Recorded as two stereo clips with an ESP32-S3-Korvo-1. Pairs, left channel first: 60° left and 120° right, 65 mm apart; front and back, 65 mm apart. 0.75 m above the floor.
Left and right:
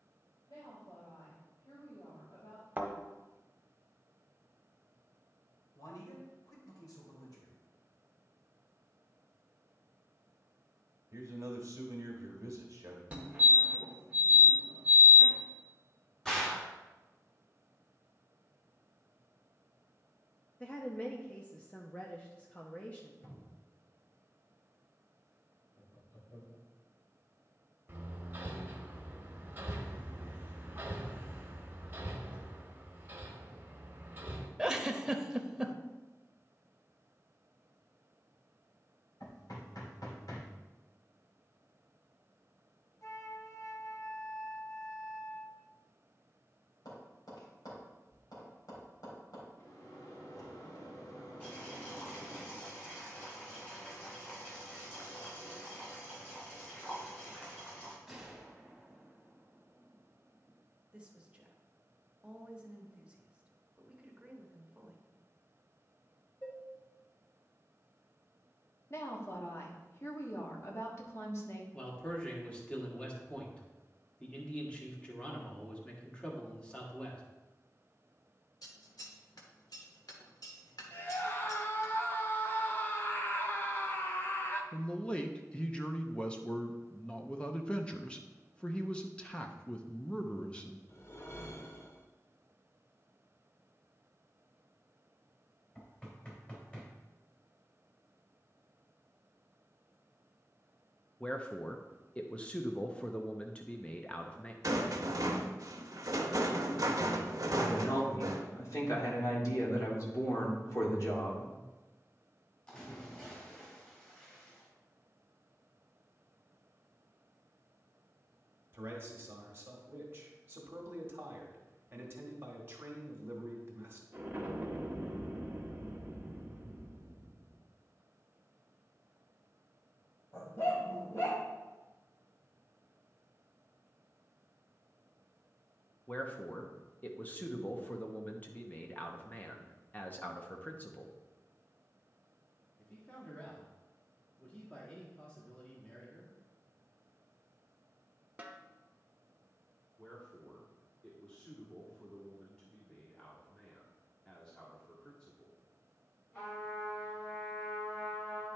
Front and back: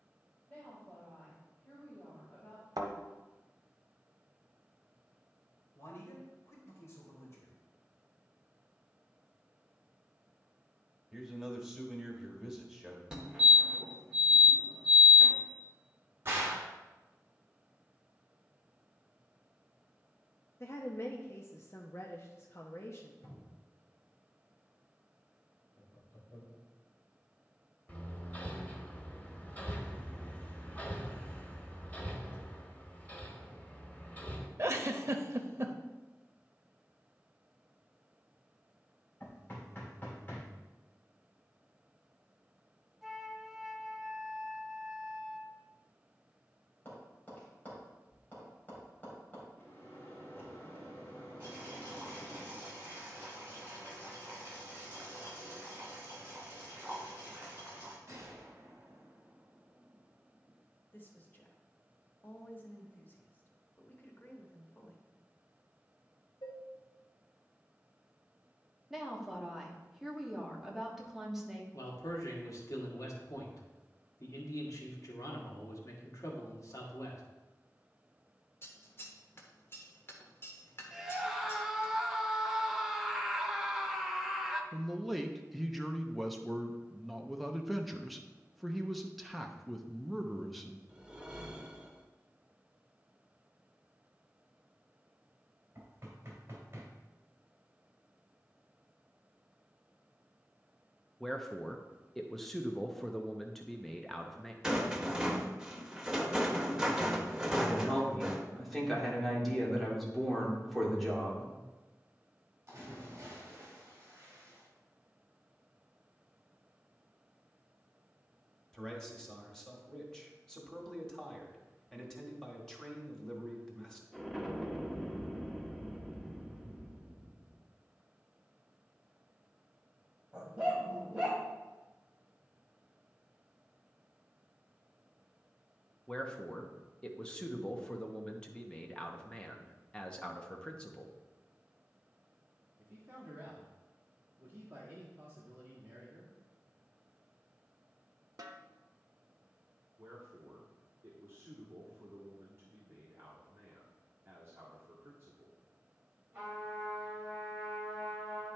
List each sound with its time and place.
0.5 s a woman speaking: 75° left, 3.5 m
2.8 s a thud: 175° left, 1.0 m
5.8 s a man speaking: 45° left, 2.5 m
11.1 s a man speaking: 95° right, 1.4 m
13.1 s a fire alarm: 125° right, 1.5 m
16.2 s a gunshot: 140° left, 1.4 m
20.6 s a woman speaking: straight ahead, 0.6 m
23.2 s a cupboard door: 25° left, 3 m
25.8 s laughter: 40° left, 2.5 m
27.9 s hammering: 65° right, 1.1 m
34.6 s a giggle: 165° left, 0.6 m
39.2 s knocking: 55° left, 2.5 m
43.0 s a flute: 95° left, 0.7 m
46.9 s tapping: 65° left, 3 m
49.6 s a microwave: 55° left, 3 m
51.4 s boiling: 120° left, 3 m
58.1 s a gunshot: 150° left, 1.7 m
60.9 s a woman speaking: 55° right, 1.3 m
66.4 s dishes clattering: 5° right, 1.2 m
68.9 s a woman speaking: 95° left, 1.4 m
71.7 s a man speaking: 10° right, 1.5 m
78.6 s scissors: 50° left, 1.1 m
80.9 s a scream: 100° left, 1.0 m
84.7 s a man speaking: 90° left, 0.5 m
90.9 s a whoosh: 105° left, 0.7 m
95.8 s knocking: 130° left, 2 m
101.2 s a man speaking: 80° left, 0.5 m
104.6 s a rattle: 100° right, 0.9 m
107.6 s a woman speaking: 90° left, 2 m
112.7 s a splash: 130° left, 3 m
118.7 s a man speaking: 80° right, 1.5 m
124.1 s an explosion: 80° right, 1.3 m
130.3 s a dog barking: 105° left, 1.9 m
136.1 s a man speaking: 55° left, 0.8 m
142.8 s a man speaking: 130° left, 1.4 m
148.4 s a snare drum: 175° left, 0.8 m
150.0 s a man speaking: 135° left, 1.5 m
156.3 s a trumpet: 115° left, 3.5 m